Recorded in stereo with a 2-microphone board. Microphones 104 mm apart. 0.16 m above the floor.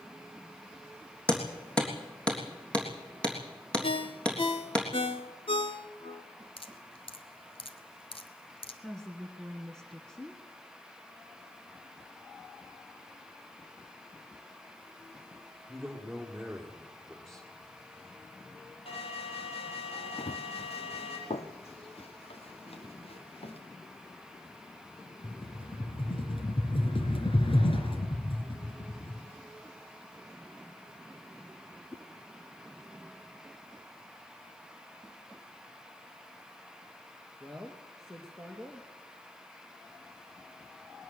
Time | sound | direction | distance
1.3 | hammering | 10° left (ahead or behind) | 3 m
3.8 | a ringtone | 60° left (ahead or behind) | 1.0 m
6.6 | dripping | 65° left (ahead or behind) | 1.4 m
8.8 | a woman speaking | 5° left (ahead or behind) | 1.5 m
15.7 | a man speaking | centre (ahead or behind) | 4 m
18.9 | an alarm | 70° left (ahead or behind) | 6.5 m
20.2 | running footsteps | 85° left | 1.0 m
25.2 | a rattle | 60° left (ahead or behind) | 2.5 m
31.9 | a whoosh | 30° left (ahead or behind) | 1.0 m
37.4 | a man speaking | centre (ahead or behind) | 2 m